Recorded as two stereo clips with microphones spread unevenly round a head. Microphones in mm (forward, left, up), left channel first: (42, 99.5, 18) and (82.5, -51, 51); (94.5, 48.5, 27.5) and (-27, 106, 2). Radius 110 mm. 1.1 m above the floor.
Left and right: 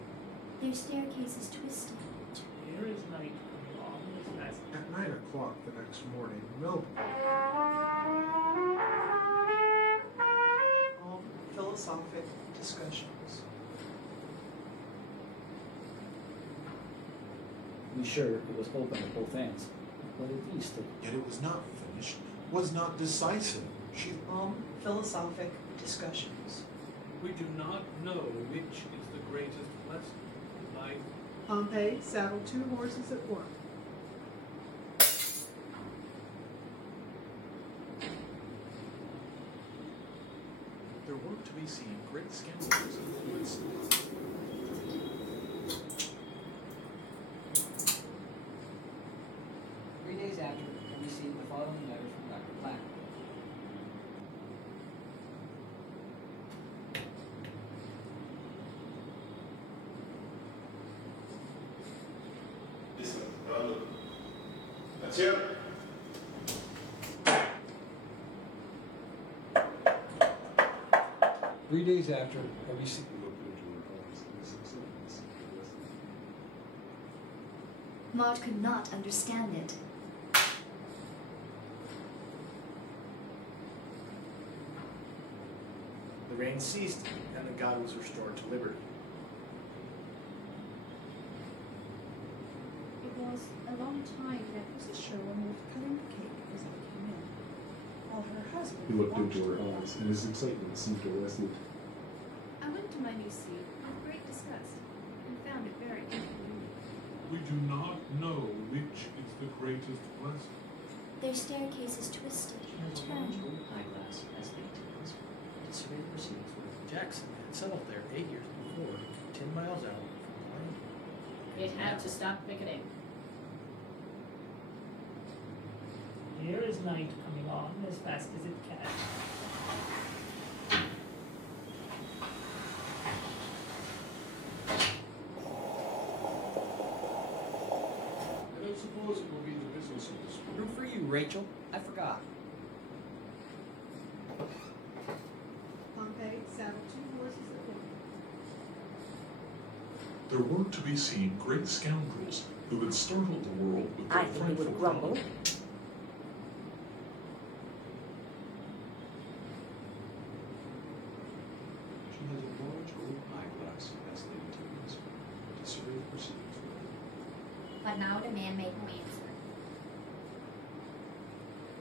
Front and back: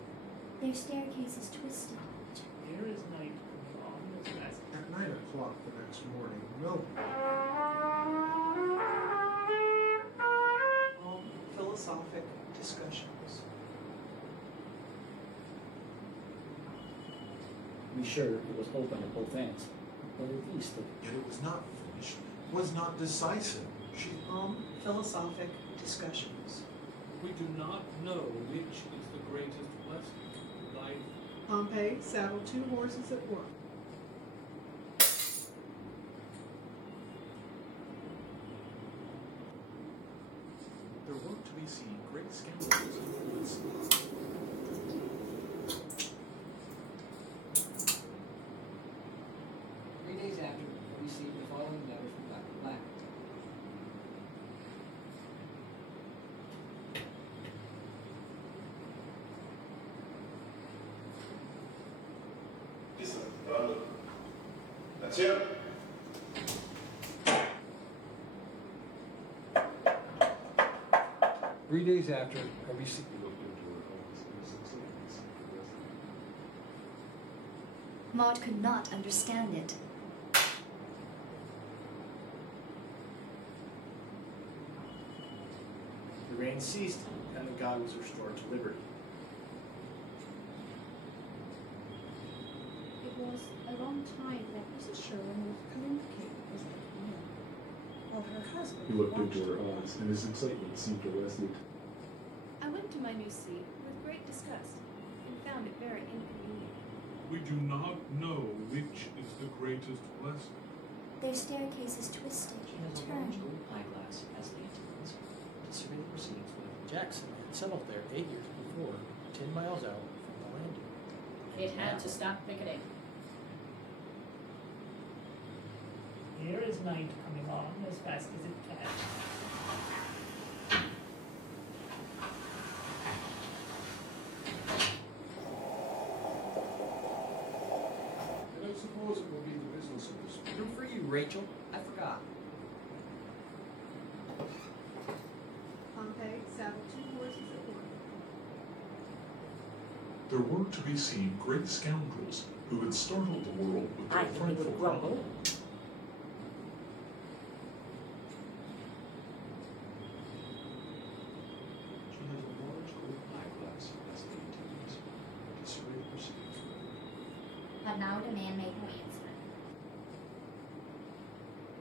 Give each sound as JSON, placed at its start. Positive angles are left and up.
{"t": 0.6, "sound": "a woman speaking", "azimuth_deg": -105, "distance_m": 1.0}
{"t": 2.6, "sound": "a woman speaking", "azimuth_deg": -165, "distance_m": 0.9}
{"t": 4.7, "sound": "a man speaking", "azimuth_deg": -165, "distance_m": 0.6}
{"t": 7.0, "sound": "a trumpet", "azimuth_deg": -60, "distance_m": 1.4}
{"t": 11.0, "sound": "a woman speaking", "azimuth_deg": 180, "distance_m": 2.0}
{"t": 17.9, "sound": "a man speaking", "azimuth_deg": -150, "distance_m": 1.6}
{"t": 21.0, "sound": "a man speaking", "azimuth_deg": -45, "distance_m": 0.7}
{"t": 24.3, "sound": "a woman speaking", "azimuth_deg": 180, "distance_m": 2.0}
{"t": 27.2, "sound": "a man speaking", "azimuth_deg": 165, "distance_m": 1.7}
{"t": 31.5, "sound": "a woman speaking", "azimuth_deg": -170, "distance_m": 0.6}
{"t": 35.0, "sound": "breaking glass", "azimuth_deg": -145, "distance_m": 2.0}
{"t": 41.1, "sound": "a man speaking", "azimuth_deg": 165, "distance_m": 0.6}
{"t": 42.6, "sound": "a pop", "azimuth_deg": 120, "distance_m": 0.6}
{"t": 45.9, "sound": "a crack", "azimuth_deg": -115, "distance_m": 1.6}
{"t": 50.0, "sound": "a man speaking", "azimuth_deg": 180, "distance_m": 2.0}
{"t": 56.5, "sound": "a drawer", "azimuth_deg": -95, "distance_m": 0.5}
{"t": 63.0, "sound": "running footsteps", "azimuth_deg": -80, "distance_m": 1.7}
{"t": 67.3, "sound": "a gunshot", "azimuth_deg": 10, "distance_m": 0.8}
{"t": 69.5, "sound": "hammering", "azimuth_deg": -50, "distance_m": 1.1}
{"t": 71.7, "sound": "a man speaking", "azimuth_deg": 55, "distance_m": 0.8}
{"t": 73.1, "sound": "a man speaking", "azimuth_deg": -150, "distance_m": 1.9}
{"t": 78.1, "sound": "a woman speaking", "azimuth_deg": 145, "distance_m": 0.6}
{"t": 80.3, "sound": "a clap", "azimuth_deg": -160, "distance_m": 1.3}
{"t": 86.3, "sound": "a man speaking", "azimuth_deg": -60, "distance_m": 1.0}
{"t": 93.0, "sound": "a woman speaking", "azimuth_deg": -140, "distance_m": 1.1}
{"t": 94.7, "sound": "a woman speaking", "azimuth_deg": -35, "distance_m": 0.9}
{"t": 98.9, "sound": "a man speaking", "azimuth_deg": -135, "distance_m": 0.5}
{"t": 102.6, "sound": "a woman speaking", "azimuth_deg": 130, "distance_m": 0.6}
{"t": 107.3, "sound": "a man speaking", "azimuth_deg": -150, "distance_m": 2.0}
{"t": 111.2, "sound": "a woman speaking", "azimuth_deg": 50, "distance_m": 0.8}
{"t": 112.7, "sound": "a man speaking", "azimuth_deg": 165, "distance_m": 1.1}
{"t": 116.9, "sound": "a man speaking", "azimuth_deg": 110, "distance_m": 0.5}
{"t": 121.6, "sound": "a woman speaking", "azimuth_deg": 140, "distance_m": 0.9}
{"t": 126.3, "sound": "a woman speaking", "azimuth_deg": -140, "distance_m": 2.5}
{"t": 128.8, "sound": "a sliding door", "azimuth_deg": -155, "distance_m": 1.9}
{"t": 135.4, "sound": "boiling", "azimuth_deg": -25, "distance_m": 0.6}
{"t": 138.5, "sound": "a man speaking", "azimuth_deg": 155, "distance_m": 1.0}
{"t": 140.6, "sound": "a man speaking", "azimuth_deg": -35, "distance_m": 0.6}
{"t": 144.3, "sound": "footsteps", "azimuth_deg": 120, "distance_m": 1.3}
{"t": 145.9, "sound": "a woman speaking", "azimuth_deg": -125, "distance_m": 0.6}
{"t": 150.3, "sound": "a man speaking", "azimuth_deg": -75, "distance_m": 1.3}
{"t": 154.1, "sound": "a woman speaking", "azimuth_deg": -10, "distance_m": 0.6}
{"t": 155.4, "sound": "breaking glass", "azimuth_deg": -165, "distance_m": 1.3}
{"t": 162.1, "sound": "a man speaking", "azimuth_deg": -25, "distance_m": 0.8}
{"t": 167.8, "sound": "a woman speaking", "azimuth_deg": -45, "distance_m": 1.2}